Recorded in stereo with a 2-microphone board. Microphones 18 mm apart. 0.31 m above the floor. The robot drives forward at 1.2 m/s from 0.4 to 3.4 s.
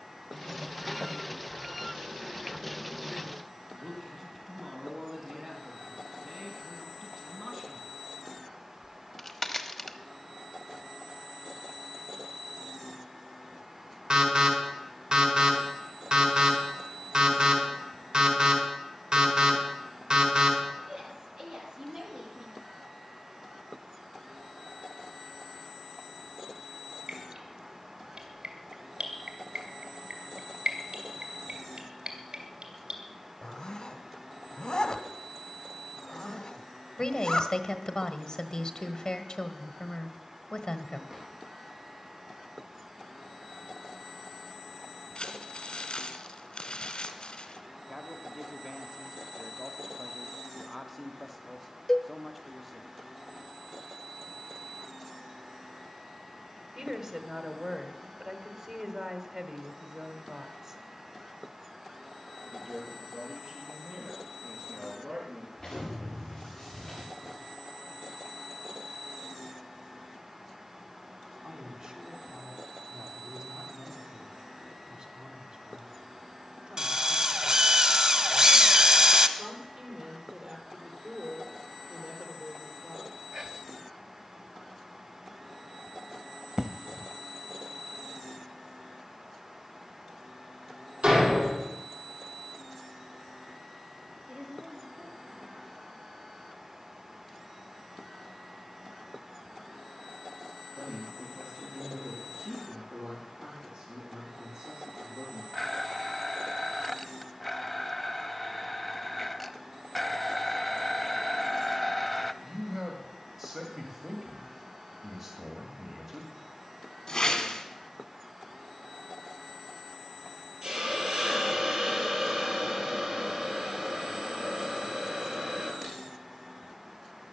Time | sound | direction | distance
3.7 | a man speaking | 30° right (ahead or behind) | 2.5 m
8.8 | a crack | centre (ahead or behind) | 1.2 m
14.1 | an alarm | 60° right (ahead or behind) | 4.5 m
20.8 | a woman speaking | 65° right (ahead or behind) | 6.5 m
27.1 | dripping | 55° right (ahead or behind) | 2.5 m
33.4 | a zipper | 40° left (ahead or behind) | 1.4 m
37.0 | a woman speaking | 35° left (ahead or behind) | 1.3 m
41.1 | a drawer | 50° right (ahead or behind) | 7 m
45.1 | crumpling | 55° left (ahead or behind) | 1.5 m
47.9 | a man speaking | 5° right (ahead or behind) | 1.0 m
51.9 | a cowbell | 15° left (ahead or behind) | 0.5 m
56.8 | a woman speaking | 35° right (ahead or behind) | 1.8 m
62.4 | a man speaking | 60° right (ahead or behind) | 5.5 m
65.6 | an explosion | 5° left (ahead or behind) | 9.5 m
71.4 | a man speaking | 60° right (ahead or behind) | 2.5 m
76.8 | a drill | 40° right (ahead or behind) | 1.1 m
79.4 | a woman speaking | 75° right (ahead or behind) | 7 m
83.3 | whispering | 50° right (ahead or behind) | 1.8 m
86.6 | an explosion | 40° right (ahead or behind) | 0.5 m
91.0 | a door slam | 85° right | 7 m
94.3 | a woman speaking | 55° right (ahead or behind) | 4 m
100.8 | a man speaking | 75° right (ahead or behind) | 8.5 m
105.5 | a blender | 5° right (ahead or behind) | 0.6 m
112.4 | a man speaking | 30° right (ahead or behind) | 2.0 m
117.1 | a whoosh | 30° left (ahead or behind) | 2.0 m
120.6 | a hiss | 70° right (ahead or behind) | 5 m
125.8 | writing | 25° right (ahead or behind) | 5.5 m